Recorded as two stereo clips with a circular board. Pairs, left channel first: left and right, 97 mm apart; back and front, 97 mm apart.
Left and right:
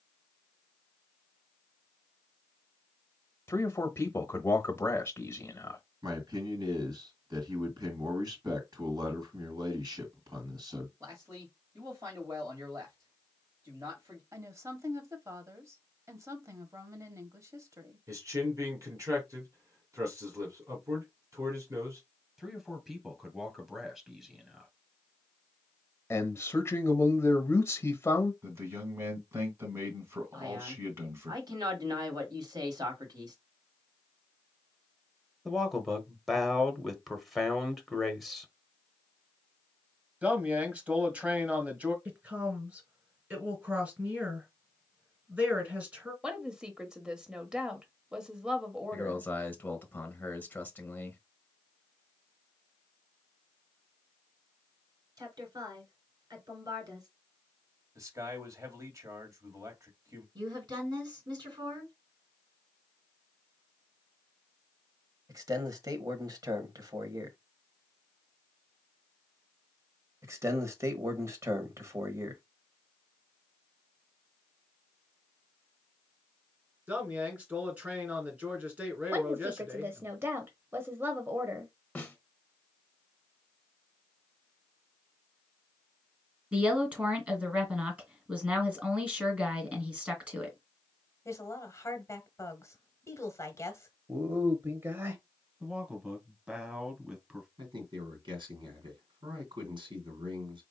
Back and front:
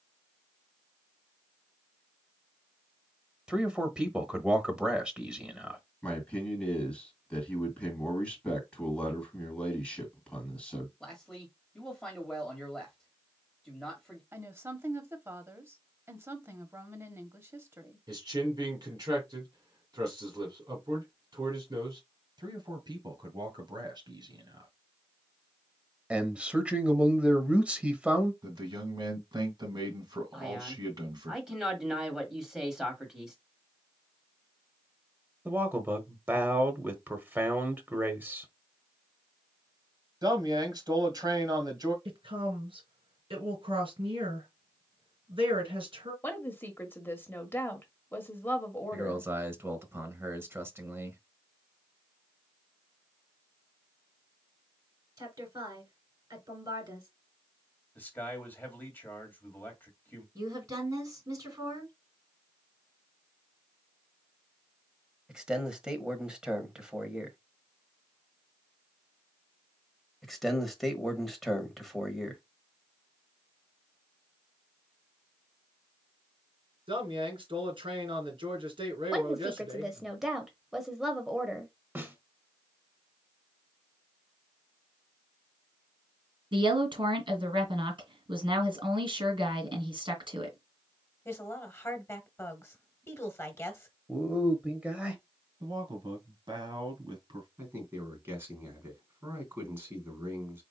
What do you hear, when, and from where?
3.5 s a man speaking: 75° left, 0.9 m
6.0 s a man speaking: 105° right, 2.0 m
11.0 s a man speaking: 95° right, 1.8 m
14.3 s a woman speaking: 50° right, 1.1 m
18.1 s a man speaking: 40° right, 2.0 m
22.4 s a man speaking: 5° right, 1.9 m
26.1 s a man speaking: 65° left, 0.9 m
28.4 s a man speaking: 30° right, 2.5 m
30.3 s a man speaking: 80° right, 1.7 m
35.5 s a man speaking: straight ahead, 0.9 m
40.2 s a man speaking: 20° right, 1.6 m
42.0 s a woman speaking: 20° right, 3 m
46.2 s a woman speaking: 160° right, 1.1 m
48.9 s a man speaking: 35° left, 1.2 m
55.2 s a woman speaking: 45° right, 3 m
58.0 s a man speaking: 120° right, 1.9 m
60.4 s a woman speaking: 55° right, 3 m
65.3 s a man speaking: 75° right, 1.1 m
70.2 s a man speaking: 90° right, 1.3 m
76.9 s a man speaking: 20° right, 3 m
79.1 s a woman speaking: 80° right, 0.9 m
82.0 s a snare drum: 40° left, 1.3 m
86.5 s a woman speaking: 15° right, 2.5 m
91.2 s a woman speaking: 135° left, 1.3 m
94.1 s a man speaking: 65° right, 0.9 m
95.6 s a man speaking: 10° right, 2 m
97.6 s a man speaking: 60° right, 2.5 m